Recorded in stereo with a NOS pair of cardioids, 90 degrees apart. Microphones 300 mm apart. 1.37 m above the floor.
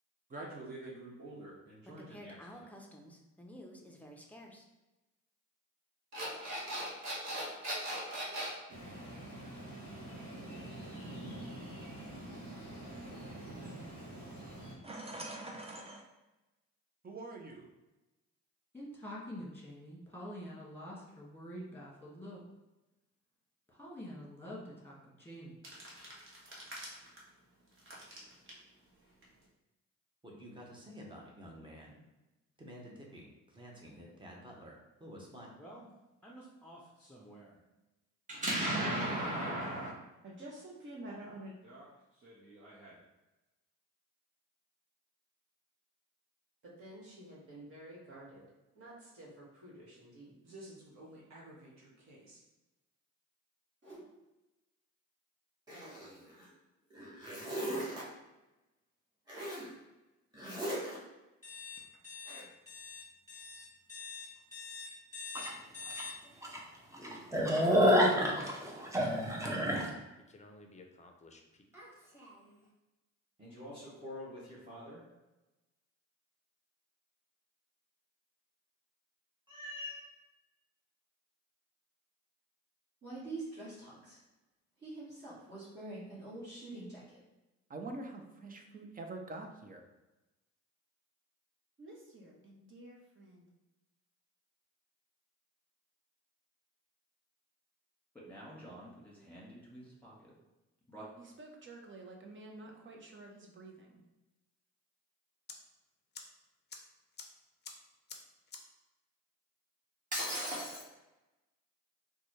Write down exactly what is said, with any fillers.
Gradually, they grew older and But joined in the compared to our accident. customs, the news is very scarce. Who are you? In talking with Jamie, Pollyanna lost her worried, baffled look. Pollyanna loved to talk with Jamie. What you got to say about it, young man? Demanded Dippy, glancing at Dad Butler, who was smiling. Well, I'm just off somewhere. I've just sent Fiametta on a... Doc said he I had it. But then she had been very guarded, not stiff or prudish indeed. Resistance would only aggravate your case. It can only be accomplished. Pe- and you also quarreled with your father? Why these dress talks? He himself was wearing an old shooting jacket. I wonder how fresh fruit ever got here. Monsieur and dear friend. But now John put his hand into his pocket, brought... He spoke jerkily like a man not quite sure of his breathing.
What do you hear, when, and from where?
0.3 s a man speaking: 30° right, 0.6 m; by 2.8 s 35° right, 3 m
1.9 s a woman speaking: 5° left, 0.6 m
6.1 s an alarm clock: 65° right, 1.5 m
8.7 s a bird: 30° right, 1.6 m
14.8 s a rattle: 20° right, 0.6 m
17.0 s a man speaking: 30° right, 0.7 m
18.7 s a woman speaking: 5° left, 1.5 m
25.6 s crumpling: 40° right, 1.2 m
30.2 s a man speaking: 15° right, 1.1 m
35.6 s a man speaking: 5° left, 0.6 m
38.3 s an explosion: 25° right, 1.2 m
40.2 s a woman speaking: 40° right, 0.8 m
41.6 s a man speaking: 50° right, 1.0 m
46.6 s a woman speaking: 50° right, 1.8 m
50.4 s a woman speaking: 65° right, 1.2 m
53.8 s a whoosh: 40° right, 1.5 m
55.7 s a zipper: 15° right, 1.6 m
61.4 s an alarm clock: 15° left, 1.3 m
65.3 s chewing: 10° right, 0.6 m
70.2 s a man speaking: 25° left, 0.6 m
71.7 s a child speaking: 10° right, 1.6 m
73.4 s a man speaking: 20° right, 1.3 m
79.5 s a cat meowing: 15° right, 1.8 m
83.0 s a woman speaking: 35° right, 1.7 m
87.7 s a man speaking: 30° right, 0.6 m
91.8 s a woman speaking: 40° right, 1.2 m
98.2 s a man speaking: 5° left, 1.6 m
101.2 s a woman speaking: 40° right, 0.8 m
105.5 s ticking: 35° left, 0.6 m
110.1 s breaking glass: 30° right, 1.4 m